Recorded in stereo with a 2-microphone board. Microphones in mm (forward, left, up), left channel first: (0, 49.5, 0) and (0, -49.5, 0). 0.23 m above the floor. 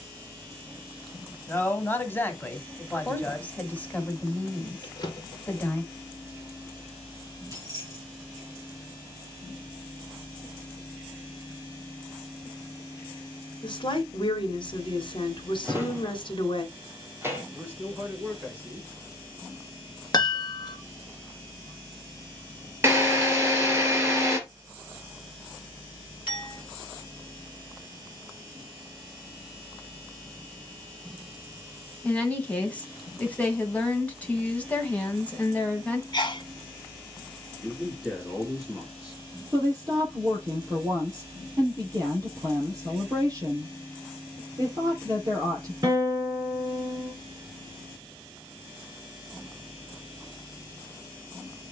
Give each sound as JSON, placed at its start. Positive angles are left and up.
{"t": 1.5, "sound": "a man speaking", "side_deg": 20, "distance_m": 1.4}
{"t": 3.0, "sound": "a woman speaking", "side_deg": 15, "distance_m": 1.6}
{"t": 4.8, "sound": "a drawer", "side_deg": 40, "distance_m": 2.0}
{"t": 7.5, "sound": "keys jangling", "side_deg": -35, "distance_m": 5.0}
{"t": 13.6, "sound": "a woman speaking", "side_deg": 50, "distance_m": 2.0}
{"t": 15.6, "sound": "a drawer", "side_deg": -25, "distance_m": 1.9}
{"t": 17.5, "sound": "a man speaking", "side_deg": -20, "distance_m": 3.5}
{"t": 20.1, "sound": "a chime", "side_deg": 40, "distance_m": 1.7}
{"t": 22.8, "sound": "a drill", "side_deg": -25, "distance_m": 2.5}
{"t": 26.3, "sound": "a clink", "side_deg": -15, "distance_m": 5.5}
{"t": 32.0, "sound": "a woman speaking", "side_deg": 15, "distance_m": 1.7}
{"t": 36.1, "sound": "a sneeze", "side_deg": 45, "distance_m": 2.5}
{"t": 37.6, "sound": "a man speaking", "side_deg": 0, "distance_m": 3.0}
{"t": 39.5, "sound": "a woman speaking", "side_deg": -35, "distance_m": 5.0}
{"t": 45.8, "sound": "a guitar", "side_deg": -40, "distance_m": 3.0}